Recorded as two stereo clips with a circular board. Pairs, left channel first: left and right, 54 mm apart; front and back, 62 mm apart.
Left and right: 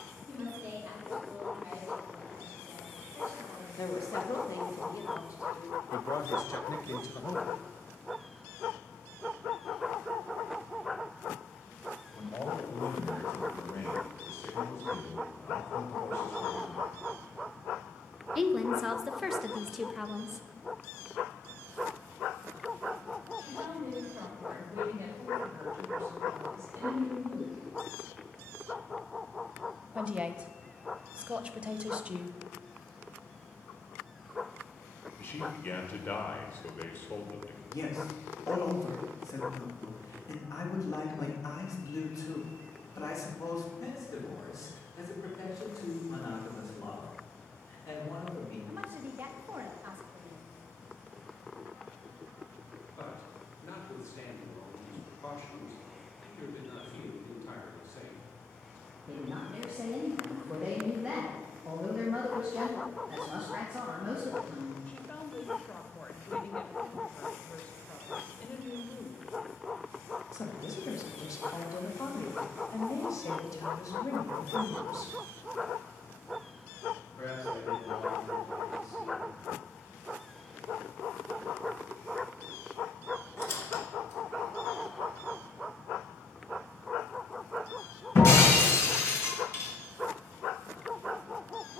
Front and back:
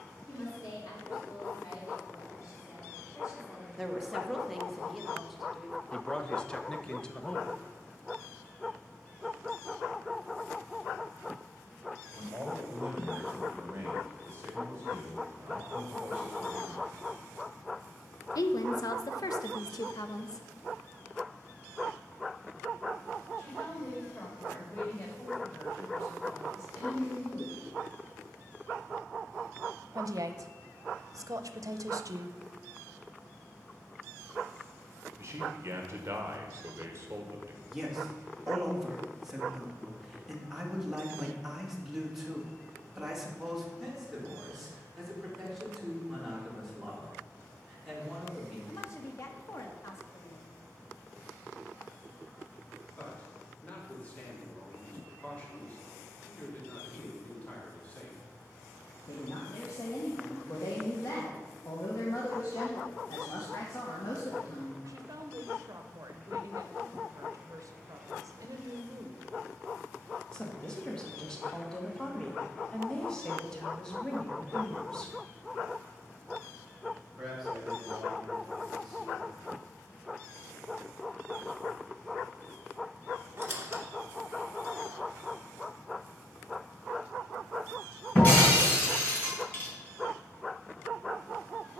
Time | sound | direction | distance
0.3 | a woman speaking | 25° right | 4 m
3.8 | a woman speaking | 90° left | 1.2 m
5.9 | a man speaking | 75° left | 0.9 m
12.1 | a man speaking | 125° left | 4 m
18.4 | a woman speaking | 5° right | 0.8 m
23.4 | a woman speaking | 45° right | 3 m
29.9 | a woman speaking | 155° right | 0.7 m
35.2 | a man speaking | 140° left | 1.4 m
37.7 | a man speaking | 95° left | 2.0 m
43.8 | a man speaking | 90° left | 3.5 m
48.7 | a woman speaking | 35° right | 1.4 m
53.0 | a man speaking | 65° left | 3 m
59.1 | a woman speaking | 20° right | 1.5 m
64.9 | a woman speaking | 155° left | 1.0 m
70.3 | a woman speaking | 75° left | 1.8 m
77.2 | a man speaking | 95° left | 3.5 m
83.4 | a squeak | 125° left | 1.4 m
88.2 | breaking glass | 60° left | 3.5 m